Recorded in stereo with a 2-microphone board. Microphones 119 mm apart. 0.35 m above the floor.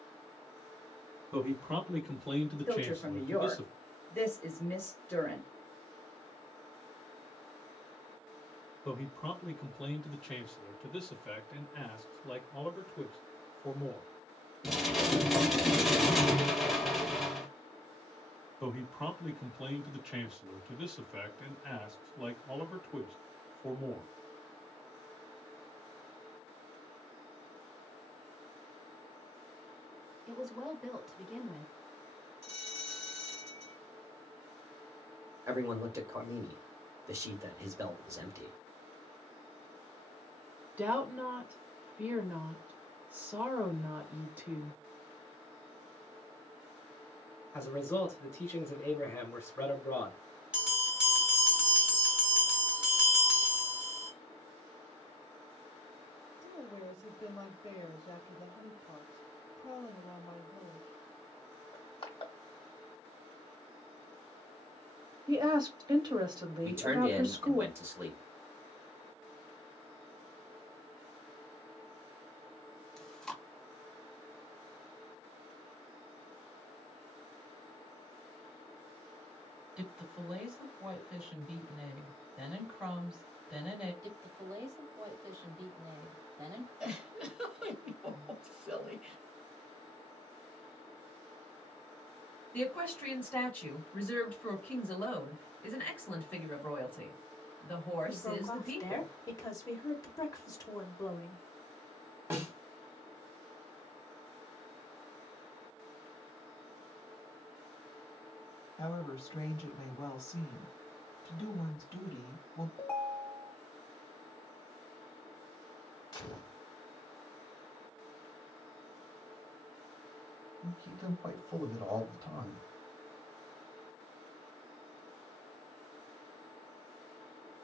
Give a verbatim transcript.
though he promptly complained to the Filter Chancellor from New York. This, this is Miss Duran. Though he promptly complained to the Chancellor to this effect and asked, like Oliver Twist, for more. Though he promptly complained to the Chancellor to this effect and asked, like Oliver Twist, for more. It was well built to begin with. Everyone looked at Carlini. The sheath at his belt was empty. Doubt not, fear not, sorrow not, ye two. As a result, the teachings of Abraham were spread abroad. Delawares have been like bears after the honeypots, prowling around my village. He asked interestedly we turned about in her school. And went to sleep. Dip the fillets of whitefish in beaten egg, then in crumbs, then in egg. Dip the fillets of whitefish in beaten egg, then in crumbs. I know, silly. The equestrian statue, reserved for kings alone, is an excellent figure of royalty. The horse is the people. There because we heard the breakfast horn blowing. However strange it may well seem, to do one's duty will... and keep them quite full of it all the time.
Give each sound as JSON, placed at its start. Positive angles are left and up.
{"t": 1.3, "sound": "a man speaking", "side_deg": -20, "distance_m": 1.2}
{"t": 2.7, "sound": "a woman speaking", "side_deg": 20, "distance_m": 1.2}
{"t": 8.8, "sound": "a man speaking", "side_deg": 5, "distance_m": 0.8}
{"t": 14.6, "sound": "dishes clattering", "side_deg": 0, "distance_m": 0.9}
{"t": 18.6, "sound": "a man speaking", "side_deg": -5, "distance_m": 1.2}
{"t": 30.3, "sound": "a woman speaking", "side_deg": 0, "distance_m": 0.8}
{"t": 32.4, "sound": "a bell", "side_deg": 30, "distance_m": 1.6}
{"t": 35.5, "sound": "a man speaking", "side_deg": -25, "distance_m": 1.0}
{"t": 40.8, "sound": "a woman speaking", "side_deg": -15, "distance_m": 0.9}
{"t": 47.5, "sound": "a man speaking", "side_deg": 25, "distance_m": 1.5}
{"t": 50.5, "sound": "a bell", "side_deg": -10, "distance_m": 1.8}
{"t": 56.4, "sound": "a woman speaking", "side_deg": 35, "distance_m": 1.2}
{"t": 61.7, "sound": "crushing", "side_deg": 50, "distance_m": 0.9}
{"t": 65.3, "sound": "a woman speaking", "side_deg": -40, "distance_m": 1.3}
{"t": 66.6, "sound": "a man speaking", "side_deg": -20, "distance_m": 1.0}
{"t": 73.0, "sound": "chewing", "side_deg": 5, "distance_m": 0.9}
{"t": 79.8, "sound": "a woman speaking", "side_deg": -5, "distance_m": 1.7}
{"t": 84.0, "sound": "a woman speaking", "side_deg": -30, "distance_m": 1.5}
{"t": 86.8, "sound": "a giggle", "side_deg": -5, "distance_m": 1.2}
{"t": 92.5, "sound": "a woman speaking", "side_deg": 15, "distance_m": 1.8}
{"t": 98.1, "sound": "a woman speaking", "side_deg": 30, "distance_m": 1.0}
{"t": 102.3, "sound": "a snare drum", "side_deg": -20, "distance_m": 1.2}
{"t": 108.8, "sound": "a woman speaking", "side_deg": 40, "distance_m": 1.6}
{"t": 112.8, "sound": "a ringtone", "side_deg": 15, "distance_m": 0.6}
{"t": 116.1, "sound": "a gunshot", "side_deg": 40, "distance_m": 0.7}
{"t": 120.6, "sound": "a man speaking", "side_deg": -25, "distance_m": 1.7}